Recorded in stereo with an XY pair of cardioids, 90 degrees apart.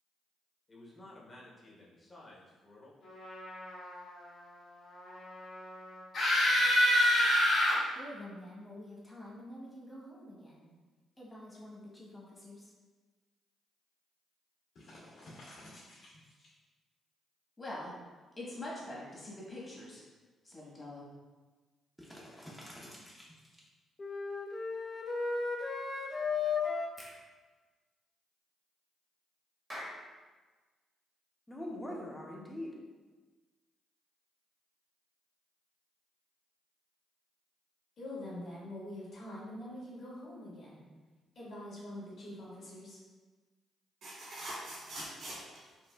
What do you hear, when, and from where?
0.7 s a man speaking: 25° left, 1.0 m
3.0 s a trumpet: 60° left, 1.5 m
6.1 s a scream: 55° left, 1.7 m
8.0 s a woman speaking: 10° left, 1.1 m
14.8 s crumpling: 70° left, 1.9 m
17.6 s a woman speaking: 25° left, 1.1 m
22.0 s crumpling: 5° left, 0.7 m
24.0 s a flute: 30° left, 0.5 m
27.0 s a finger snap: 30° right, 1.0 m
29.7 s a clap: 10° right, 0.9 m
31.5 s a woman speaking: 10° left, 0.8 m
38.0 s a woman speaking: 60° left, 1.7 m
44.0 s tearing paper: 70° right, 1.9 m